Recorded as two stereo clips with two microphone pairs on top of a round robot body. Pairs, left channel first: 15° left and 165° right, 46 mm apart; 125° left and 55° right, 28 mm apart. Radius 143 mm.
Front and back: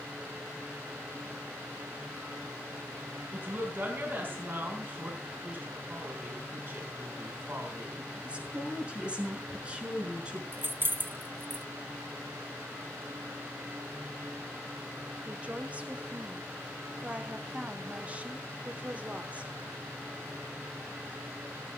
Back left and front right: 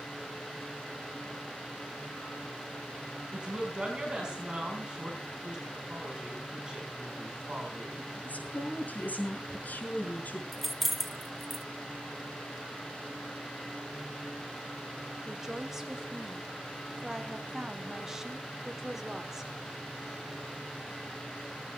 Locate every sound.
3.3 s a woman speaking: 120° right, 4 m
8.2 s a woman speaking: 135° left, 5 m
10.5 s keys jangling: 160° right, 1.1 m
15.3 s a woman speaking: 145° right, 1.6 m